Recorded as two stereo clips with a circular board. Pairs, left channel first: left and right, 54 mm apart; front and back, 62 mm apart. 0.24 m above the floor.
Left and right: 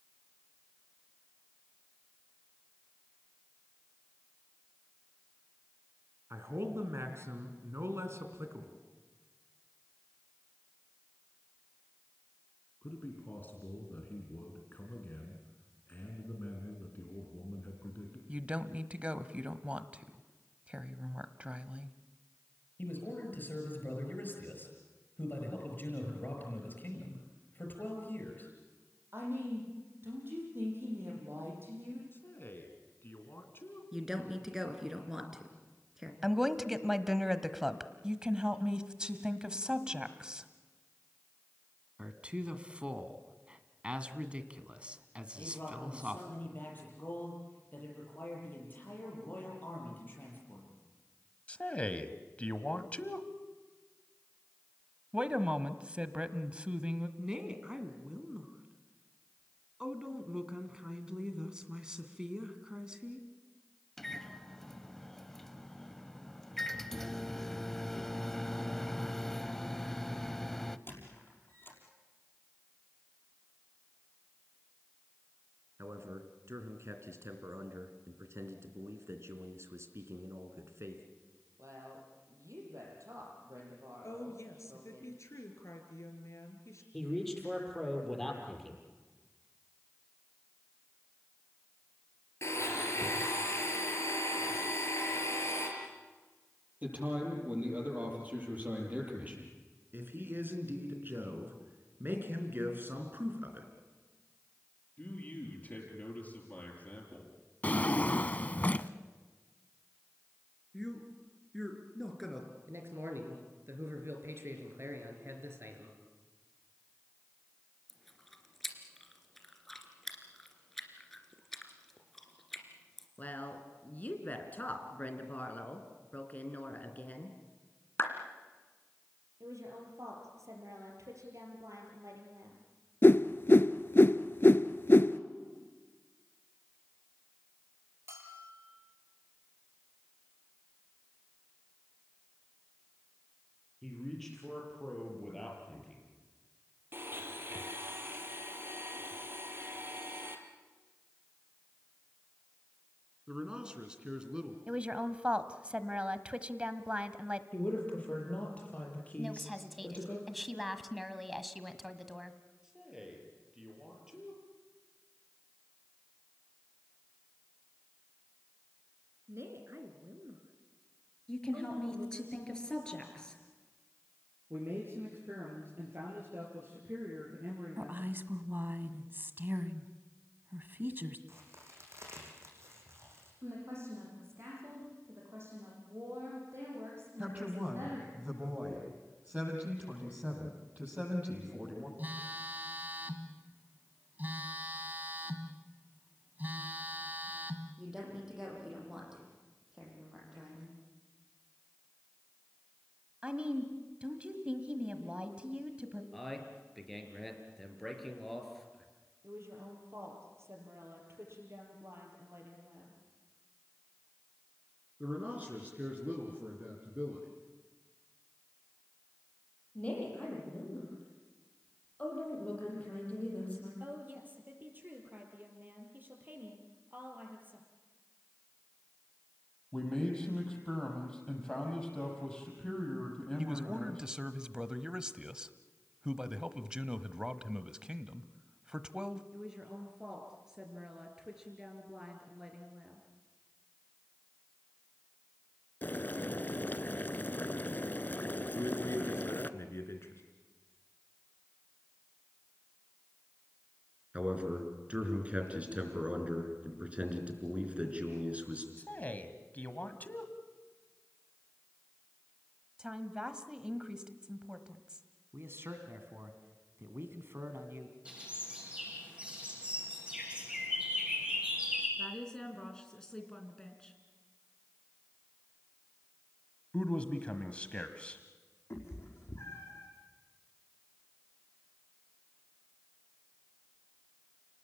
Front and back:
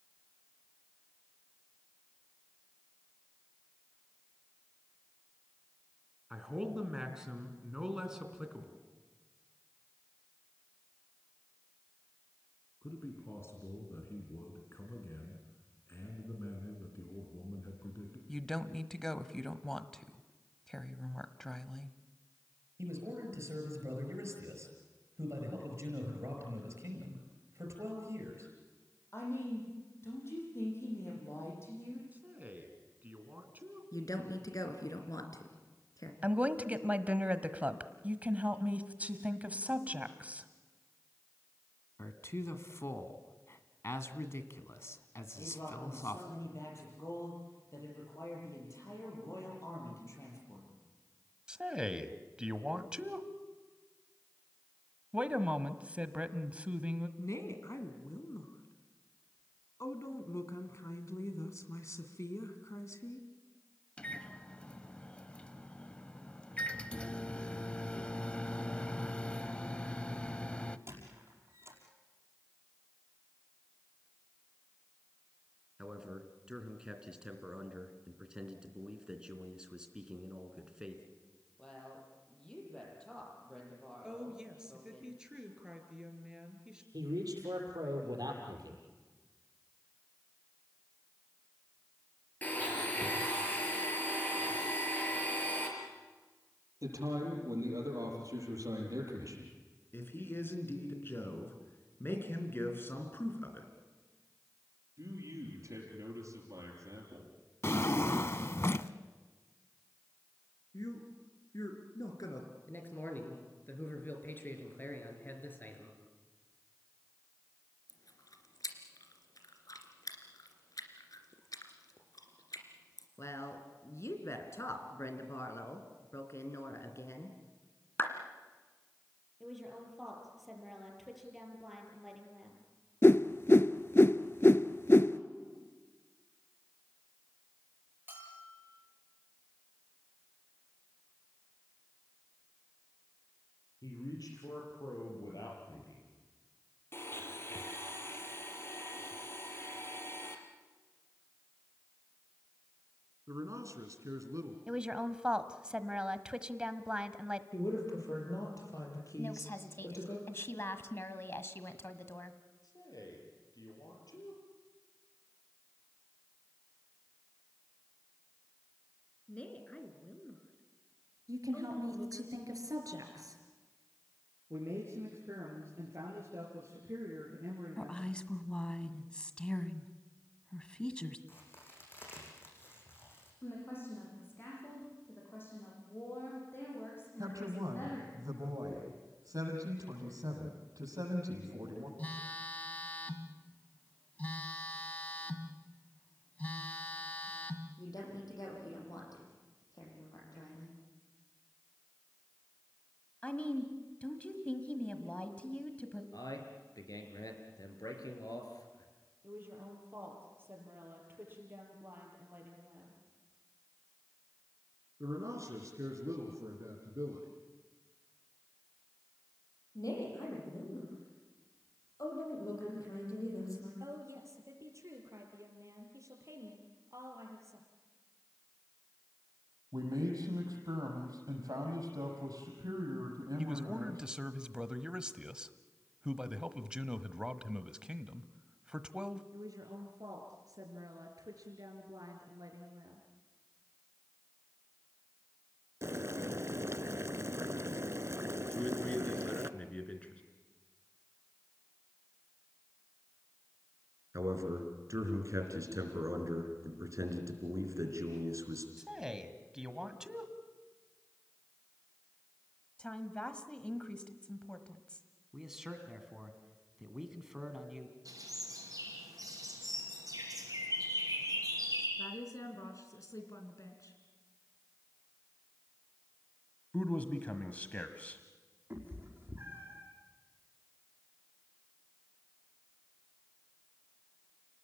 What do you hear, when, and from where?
6.3 s a man speaking: 100° right, 3 m
12.8 s a man speaking: 40° left, 3.5 m
18.3 s a woman speaking: 75° right, 1.0 m
22.8 s a man speaking: 140° left, 5.5 m
29.1 s a woman speaking: 45° right, 8 m
32.1 s a man speaking: 125° left, 3 m
33.9 s a woman speaking: 10° right, 3 m
36.2 s a woman speaking: 165° right, 1.1 m
38.0 s a woman speaking: 145° right, 1.5 m
42.0 s a man speaking: 25° right, 1.6 m
45.4 s a man speaking: 40° left, 8 m
51.5 s a man speaking: 120° left, 1.2 m
55.1 s a man speaking: 135° right, 1.1 m
57.2 s a woman speaking: 20° right, 2.5 m
64.0 s a microwave: 20° left, 0.7 m
70.9 s a squeak: 135° left, 5 m
75.8 s a man speaking: 105° right, 3 m
81.6 s a woman speaking: 75° right, 8 m
84.0 s a woman speaking: 105° left, 4 m
86.9 s a man speaking: 175° left, 6.5 m
92.4 s a blender: 65° left, 5.5 m
96.8 s a man speaking: 150° right, 7 m
99.9 s a man speaking: 45° right, 3.5 m
105.0 s a man speaking: 150° left, 5 m
107.6 s a drawer: 35° left, 0.7 m
110.7 s a man speaking: 5° left, 3.5 m
112.7 s a man speaking: 55° right, 4.5 m
117.9 s chewing: 5° left, 2.5 m
123.2 s a woman speaking: 35° left, 3 m
128.0 s a clap: 50° left, 2.5 m
129.4 s a woman speaking: 90° right, 5.5 m
133.0 s a whoosh: 50° left, 0.6 m
138.1 s a bell: 120° right, 6.5 m
143.8 s a man speaking: 5° left, 5.5 m
146.9 s a blender: 45° right, 2.5 m
153.3 s a man speaking: 160° right, 2.5 m
154.7 s a woman speaking: 125° right, 1.1 m
157.5 s a woman speaking: 30° left, 7 m
159.2 s a woman speaking: 5° right, 1.5 m
162.6 s a man speaking: 10° right, 6.5 m
169.3 s a woman speaking: 65° right, 3 m
171.3 s a woman speaking: 165° left, 5 m
174.5 s a man speaking: 135° right, 4 m
177.8 s a woman speaking: 65° right, 1.5 m
181.3 s a crack: 55° right, 5.5 m
183.4 s a woman speaking: 50° right, 9.5 m
187.2 s a woman speaking: 150° right, 7.5 m
192.0 s a phone buzzing: 55° right, 1.8 m
197.8 s a woman speaking: 10° right, 9 m
203.2 s a woman speaking: 45° right, 1.5 m
206.1 s a man speaking: 5° left, 4 m
209.2 s a woman speaking: 125° right, 6 m
215.0 s a man speaking: 150° right, 3.5 m
219.8 s a woman speaking: 25° left, 8 m
223.8 s a woman speaking: 140° right, 5 m
229.7 s a man speaking: 165° left, 6 m
233.4 s a man speaking: 135° right, 0.9 m
239.3 s a woman speaking: 170° right, 3 m
245.8 s boiling: 140° left, 0.6 m
248.5 s a man speaking: 70° left, 3 m
254.1 s a man speaking: 155° right, 4 m
258.8 s a man speaking: 110° left, 1.7 m
262.8 s a woman speaking: 45° right, 1.4 m
265.3 s a man speaking: 100° right, 2.5 m
268.1 s a bird: 160° right, 6.5 m
272.0 s a woman speaking: 15° left, 3.5 m
276.7 s a man speaking: 45° left, 1.2 m
278.7 s a cat meowing: 125° left, 5 m